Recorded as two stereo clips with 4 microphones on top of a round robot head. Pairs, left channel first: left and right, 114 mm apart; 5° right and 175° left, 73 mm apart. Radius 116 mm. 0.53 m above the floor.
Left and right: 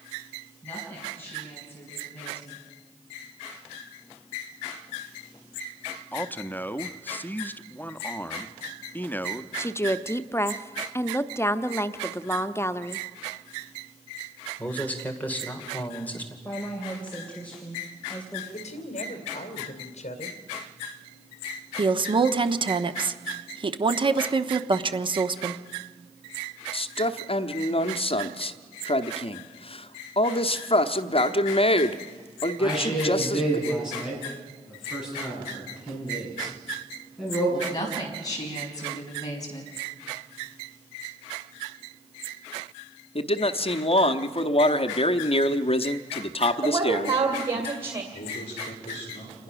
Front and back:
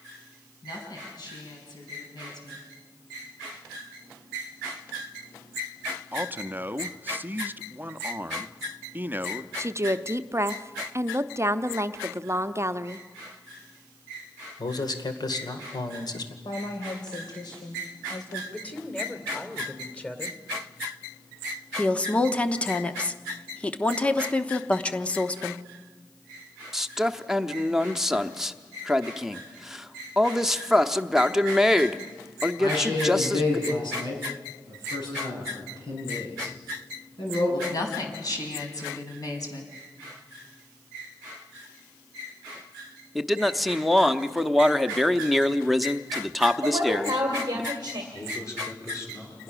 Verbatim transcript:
Nothing, she answered with amazement. Altano seized one arm. Eno. She drew a deep breath and looked down the length of the long gallery. Moses kept us not long in suspense. By my head, said Tristram, as the, the two never tired of each other. Peel small tender turnips. Heat one tablespoonful of butter in a saucepan. Stuff and nonsense, cried the king. All this fuss about a maid. I'll get you just as good. Last night, the first time for ten days. And rolled nothing, she answered in amazement. It did not seem long before the water had very nearly risen to the top of the stairs.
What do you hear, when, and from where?
0.6 s a woman speaking: 15° left, 5.5 m
6.1 s a man speaking: 145° left, 0.9 m
9.6 s a woman speaking: 150° left, 0.9 m
14.6 s a man speaking: 15° left, 2 m
16.4 s a woman speaking: 10° left, 2.5 m
18.5 s a woman speaking: 70° left, 2.5 m
21.8 s a woman speaking: 70° right, 1.1 m
26.7 s a man speaking: 95° left, 1.1 m
32.6 s a man speaking: 5° right, 7.5 m
37.7 s a woman speaking: 30° left, 4.5 m
43.1 s a man speaking: 90° left, 1.0 m
46.6 s a woman speaking: 125° right, 2 m
48.1 s a man speaking: 45° left, 9 m